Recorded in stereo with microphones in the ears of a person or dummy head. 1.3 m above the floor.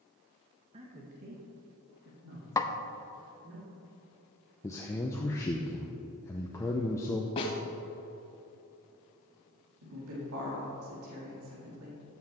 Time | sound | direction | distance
0.7 | a man speaking | 25° right (ahead or behind) | 1.6 m
2.6 | a snare drum | 20° left (ahead or behind) | 0.6 m
4.6 | a man speaking | 10° left (ahead or behind) | 0.7 m
7.4 | a snare drum | 30° left (ahead or behind) | 1.3 m
9.8 | a woman speaking | 70° right (ahead or behind) | 2.5 m